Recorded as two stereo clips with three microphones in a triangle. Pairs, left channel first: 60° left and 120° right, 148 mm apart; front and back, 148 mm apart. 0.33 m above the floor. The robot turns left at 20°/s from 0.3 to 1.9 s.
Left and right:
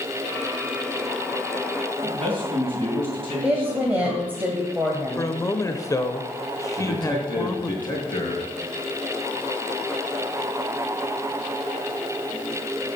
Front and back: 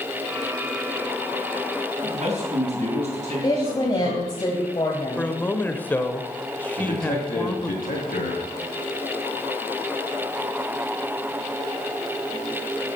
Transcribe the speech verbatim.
Gibbs went in and stood before him. For a moment or so, she had horrible detector.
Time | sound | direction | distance
2.0 | a man speaking | 160° right | 3 m
3.4 | a woman speaking | 45° right | 1.4 m
5.2 | a man speaking | 55° left | 0.8 m
6.8 | a man speaking | straight ahead | 4.5 m